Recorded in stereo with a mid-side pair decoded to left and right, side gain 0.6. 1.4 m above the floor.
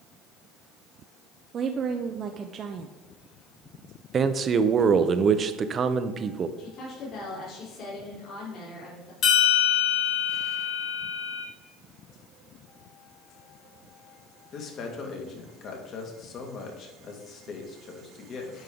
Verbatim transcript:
Laboring like a giant. Fancy a world in which the common people... She touched a bell as she said in an odd manner out of the... This federal agent got just so much as the states chose to give.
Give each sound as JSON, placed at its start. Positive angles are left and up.
{"t": 1.5, "sound": "a woman speaking", "azimuth_deg": -45, "distance_m": 0.6}
{"t": 4.1, "sound": "a man speaking", "azimuth_deg": -40, "distance_m": 0.7}
{"t": 6.6, "sound": "a woman speaking", "azimuth_deg": 55, "distance_m": 4.0}
{"t": 9.2, "sound": "a bell", "azimuth_deg": 65, "distance_m": 3.0}
{"t": 14.5, "sound": "a man speaking", "azimuth_deg": 50, "distance_m": 2.0}